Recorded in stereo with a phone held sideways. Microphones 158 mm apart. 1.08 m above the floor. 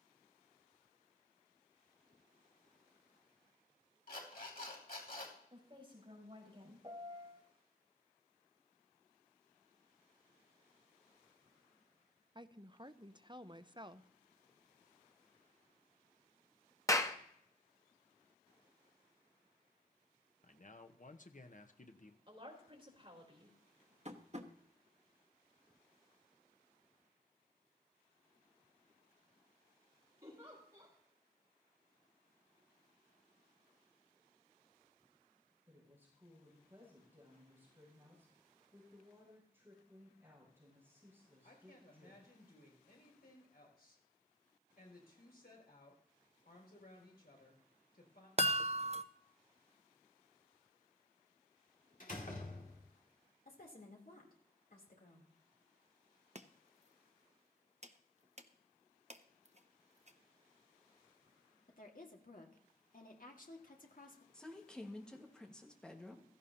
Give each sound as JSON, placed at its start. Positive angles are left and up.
{"t": 4.1, "sound": "an alarm clock", "side_deg": 70, "distance_m": 3.5}
{"t": 5.5, "sound": "a woman speaking", "side_deg": -35, "distance_m": 5.0}
{"t": 6.8, "sound": "a piano", "side_deg": -30, "distance_m": 0.9}
{"t": 12.3, "sound": "a woman speaking", "side_deg": -30, "distance_m": 0.6}
{"t": 16.9, "sound": "a clap", "side_deg": 20, "distance_m": 0.9}
{"t": 20.4, "sound": "a man speaking", "side_deg": 55, "distance_m": 1.0}
{"t": 22.3, "sound": "a woman speaking", "side_deg": -35, "distance_m": 3.5}
{"t": 24.1, "sound": "tapping", "side_deg": -45, "distance_m": 1.0}
{"t": 30.2, "sound": "a giggle", "side_deg": -20, "distance_m": 6.5}
{"t": 35.7, "sound": "a woman speaking", "side_deg": -15, "distance_m": 7.0}
{"t": 41.4, "sound": "a woman speaking", "side_deg": 80, "distance_m": 5.5}
{"t": 48.4, "sound": "a chime", "side_deg": -45, "distance_m": 0.5}
{"t": 52.0, "sound": "a door slam", "side_deg": 60, "distance_m": 2.5}
{"t": 53.5, "sound": "a woman speaking", "side_deg": 70, "distance_m": 3.5}
{"t": 56.4, "sound": "chopping", "side_deg": -45, "distance_m": 0.7}
{"t": 61.7, "sound": "a woman speaking", "side_deg": 60, "distance_m": 1.9}
{"t": 64.3, "sound": "a woman speaking", "side_deg": 5, "distance_m": 1.6}